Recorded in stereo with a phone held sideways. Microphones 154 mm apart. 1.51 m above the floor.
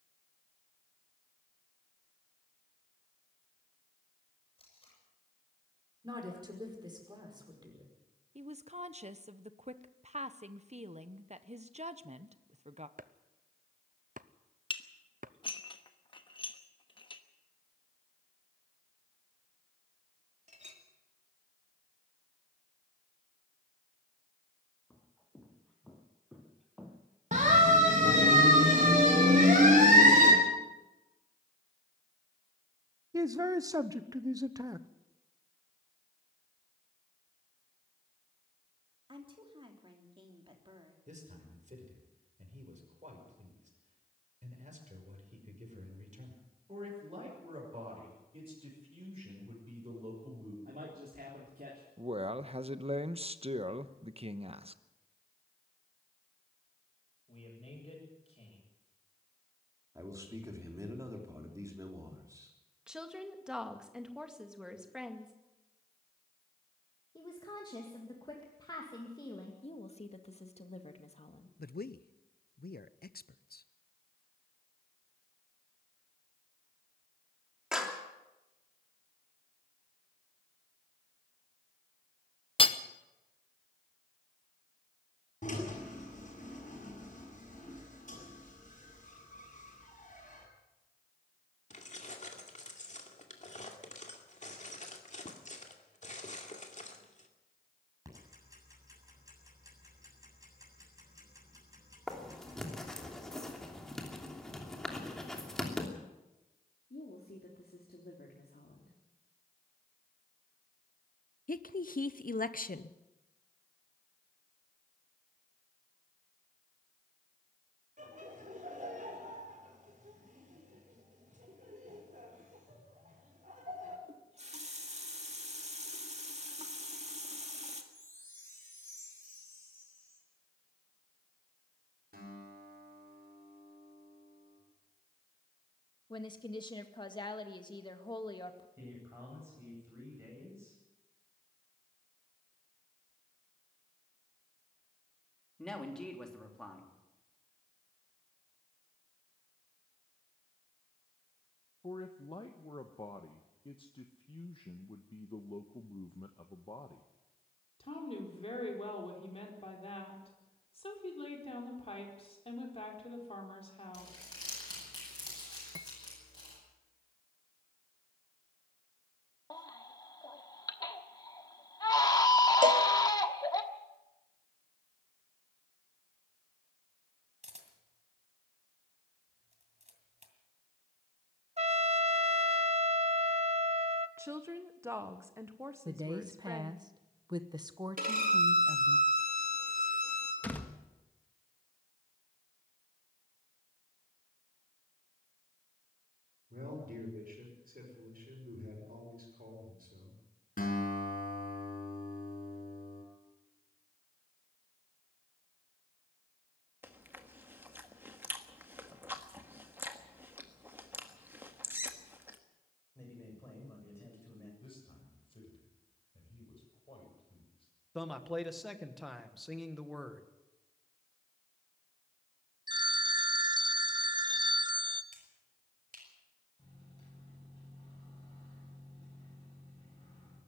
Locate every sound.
4.6 s tape being pulled: 35° left (ahead or behind), 9.5 m
6.0 s a woman speaking: 25° right (ahead or behind), 5 m
8.3 s a woman speaking: 45° right (ahead or behind), 0.9 m
13.0 s chopping: 60° right (ahead or behind), 0.7 m
14.7 s dishes clattering: 30° left (ahead or behind), 1.2 m
20.5 s a clink: 50° right (ahead or behind), 2.5 m
24.9 s footsteps: 10° left (ahead or behind), 3.5 m; by 27.0 s 5° right (ahead or behind), 2.5 m
27.3 s a siren: 50° right (ahead or behind), 3 m; by 30.3 s 55° right (ahead or behind), 5 m
33.1 s a man speaking: 25° right (ahead or behind), 0.9 m
39.1 s a woman speaking: 35° right (ahead or behind), 3 m
41.1 s a man speaking: 50° right (ahead or behind), 5.5 m
46.7 s a man speaking: 40° right (ahead or behind), 6.5 m
50.6 s a man speaking: 70° right (ahead or behind), 3 m
52.0 s a man speaking: 40° right (ahead or behind), 0.9 m
57.3 s a man speaking: 40° left (ahead or behind), 7.5 m
60.0 s a man speaking: 20° right (ahead or behind), 3.5 m
62.9 s a woman speaking: 5° right (ahead or behind), 2 m
67.2 s a woman speaking: 25° left (ahead or behind), 2.5 m
69.6 s a woman speaking: 45° left (ahead or behind), 1.8 m
71.6 s a man speaking: 80° left, 0.7 m
77.7 s a clap: 5° right (ahead or behind), 3 m
82.6 s hammering: 35° left (ahead or behind), 1.0 m
85.4 s a drill: 55° left (ahead or behind), 6.5 m
91.7 s keys jangling: 50° left (ahead or behind), 2.5 m
98.0 s ticking: 20° right (ahead or behind), 7 m
102.1 s writing: 5° left (ahead or behind), 3 m
106.9 s a woman speaking: 80° left, 3 m
111.5 s a woman speaking: 65° left (ahead or behind), 0.9 m
118.0 s laughter: 55° right (ahead or behind), 5.5 m
124.1 s a running tap: 45° right (ahead or behind), 2 m
127.9 s a chime: 15° left (ahead or behind), 8 m
132.1 s a guitar: 90° right, 5 m
136.1 s a woman speaking: 30° left (ahead or behind), 1.8 m
138.8 s a man speaking: 15° right (ahead or behind), 9.5 m
145.6 s a woman speaking: 5° left (ahead or behind), 3.5 m
151.8 s a man speaking: 35° left (ahead or behind), 1.1 m
157.8 s a woman speaking: 40° left (ahead or behind), 4.5 m
163.9 s crumpling: 25° left (ahead or behind), 10 m
165.8 s cutlery clinking: 25° right (ahead or behind), 0.8 m
169.5 s a baby crying: 25° left (ahead or behind), 1.2 m
172.6 s a cowbell: 55° right (ahead or behind), 1.4 m
177.4 s a camera shutter: 45° right (ahead or behind), 2 m
181.6 s a trumpet: 45° right (ahead or behind), 0.7 m
184.2 s a woman speaking: 15° right (ahead or behind), 1.2 m
185.8 s a woman speaking: 25° right (ahead or behind), 1.1 m
188.0 s a violin: 65° right (ahead or behind), 3.5 m
190.4 s a door slam: 10° left (ahead or behind), 1.5 m
196.5 s a man speaking: 70° right (ahead or behind), 6 m
200.6 s a guitar: 60° left (ahead or behind), 5 m
206.8 s chewing: 15° right (ahead or behind), 1.5 m
212.9 s a man speaking: 15° left (ahead or behind), 7.5 m
214.6 s a man speaking: 35° left (ahead or behind), 6.5 m
217.9 s a man speaking: centre (ahead or behind), 1.5 m
222.7 s a phone ringing: 30° right (ahead or behind), 0.9 m
225.1 s a finger snap: 65° right (ahead or behind), 5.5 m
226.6 s a microwave: 30° left (ahead or behind), 9 m